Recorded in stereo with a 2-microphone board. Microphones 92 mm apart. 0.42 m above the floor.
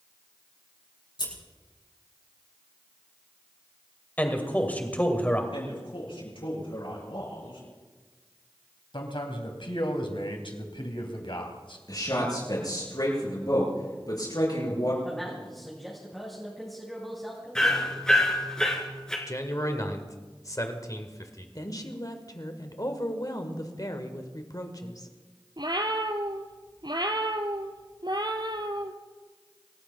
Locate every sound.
1.2 s scissors: 55° left (ahead or behind), 8 m
4.2 s a man speaking: 20° left (ahead or behind), 2.5 m
5.5 s a man speaking: 70° left (ahead or behind), 7.5 m
8.9 s a man speaking: 65° left (ahead or behind), 3 m
11.9 s a man speaking: 45° left (ahead or behind), 7 m
15.0 s a man speaking: 5° left (ahead or behind), 3.5 m
17.6 s hammering: 10° left (ahead or behind), 3 m
19.3 s a man speaking: 35° left (ahead or behind), 1.6 m
21.6 s a woman speaking: 45° left (ahead or behind), 1.6 m
25.6 s a cat meowing: 50° right (ahead or behind), 1.2 m